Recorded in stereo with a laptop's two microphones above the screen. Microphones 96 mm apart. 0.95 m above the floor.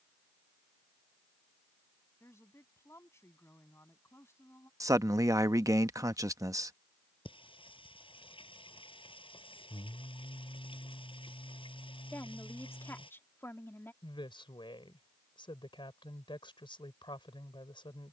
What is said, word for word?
There's a big plum tree growing on it close to the... Suddenly I regained consciousness. Then the leaves catch, forming an immense... This way, said the captain, dexterously profiting by the sudden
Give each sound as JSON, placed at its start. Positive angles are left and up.
{"t": 2.2, "sound": "a woman speaking", "side_deg": 25}
{"t": 4.8, "sound": "a man speaking", "side_deg": -35}
{"t": 7.2, "sound": "singing", "side_deg": 65}
{"t": 12.1, "sound": "a woman speaking", "side_deg": 25}
{"t": 14.0, "sound": "a woman speaking", "side_deg": 60}